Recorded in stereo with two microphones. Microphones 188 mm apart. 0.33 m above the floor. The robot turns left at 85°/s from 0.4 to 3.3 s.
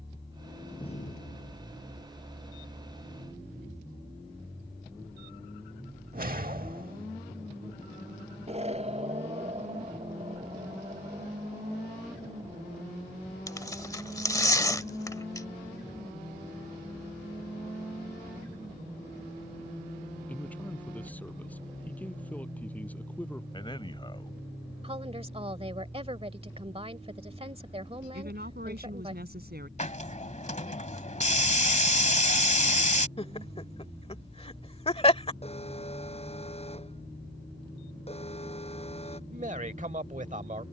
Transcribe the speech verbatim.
And anyhow, Hollanders all, they were ever ready to combine for the defense of their homeland. If an operation was by... necessary. Mary, come up with a more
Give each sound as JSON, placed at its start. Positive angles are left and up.
{"t": 0.6, "sound": "a door slam", "azimuth_deg": 175}
{"t": 6.1, "sound": "a whoosh", "side_deg": -50}
{"t": 8.5, "sound": "an explosion", "side_deg": -35}
{"t": 13.5, "sound": "tearing paper", "side_deg": 20}
{"t": 20.3, "sound": "a man speaking", "side_deg": 10}
{"t": 23.5, "sound": "a man speaking", "side_deg": 25}
{"t": 24.8, "sound": "a woman speaking", "side_deg": -30}
{"t": 28.1, "sound": "a woman speaking", "side_deg": -60}
{"t": 29.8, "sound": "a hiss", "side_deg": 40}
{"t": 33.2, "sound": "laughter", "side_deg": 30}
{"t": 35.4, "sound": "an alarm", "side_deg": 35}
{"t": 39.3, "sound": "a man speaking", "side_deg": -40}